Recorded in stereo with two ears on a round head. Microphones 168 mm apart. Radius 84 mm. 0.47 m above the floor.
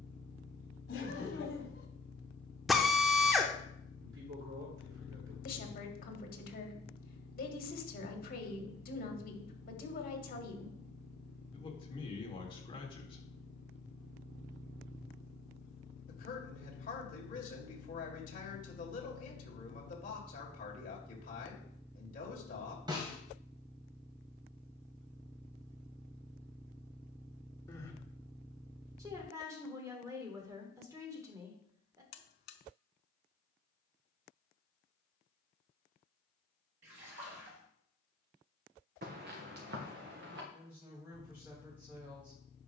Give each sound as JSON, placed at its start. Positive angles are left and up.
{"t": 0.9, "sound": "laughter", "side_deg": 65, "distance_m": 2.5}
{"t": 2.7, "sound": "a drill", "side_deg": 0, "distance_m": 0.7}
{"t": 4.0, "sound": "a man speaking", "side_deg": -65, "distance_m": 3.5}
{"t": 5.4, "sound": "a woman speaking", "side_deg": 50, "distance_m": 1.5}
{"t": 11.5, "sound": "a man speaking", "side_deg": 25, "distance_m": 1.6}
{"t": 16.1, "sound": "a man speaking", "side_deg": 45, "distance_m": 2.0}
{"t": 22.9, "sound": "a snare drum", "side_deg": -25, "distance_m": 1.8}
{"t": 27.7, "sound": "crying", "side_deg": 15, "distance_m": 1.2}
{"t": 29.0, "sound": "a woman speaking", "side_deg": -15, "distance_m": 1.4}
{"t": 32.1, "sound": "a buzzer", "side_deg": 55, "distance_m": 0.7}
{"t": 36.8, "sound": "a splash", "side_deg": -75, "distance_m": 4.5}
{"t": 39.0, "sound": "footsteps", "side_deg": -50, "distance_m": 1.8}
{"t": 40.5, "sound": "a woman speaking", "side_deg": -10, "distance_m": 2.5}